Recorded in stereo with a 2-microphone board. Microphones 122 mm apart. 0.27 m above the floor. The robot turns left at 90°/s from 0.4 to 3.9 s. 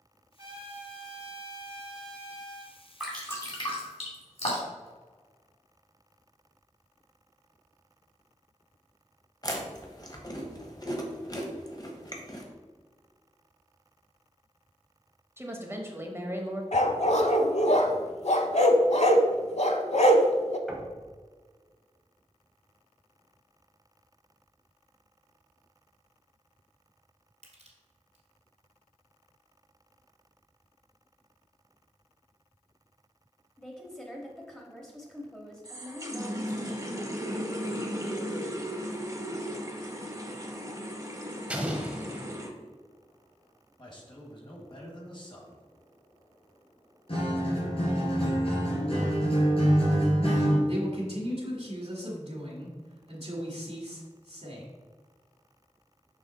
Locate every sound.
0.4 s a trumpet: 35° right, 1.5 m; by 2.8 s 115° left, 1.5 m
3.0 s dripping: centre (ahead or behind), 2.5 m; by 4.9 s 55° left (ahead or behind), 2.5 m
9.4 s chewing: 35° left (ahead or behind), 1.0 m
15.4 s a woman speaking: 20° right (ahead or behind), 1.0 m
16.7 s a dog barking: 65° left (ahead or behind), 0.6 m
20.7 s knocking: 5° left (ahead or behind), 1.5 m
27.4 s crushing: 70° right (ahead or behind), 1.8 m
33.6 s a woman speaking: 5° left (ahead or behind), 1.0 m
35.6 s a running tap: 30° right (ahead or behind), 0.8 m
41.5 s an explosion: 10° right (ahead or behind), 0.9 m
43.8 s a man speaking: 40° left (ahead or behind), 1.5 m
47.1 s a guitar: 50° left (ahead or behind), 2 m
50.7 s a man speaking: 60° right (ahead or behind), 1.7 m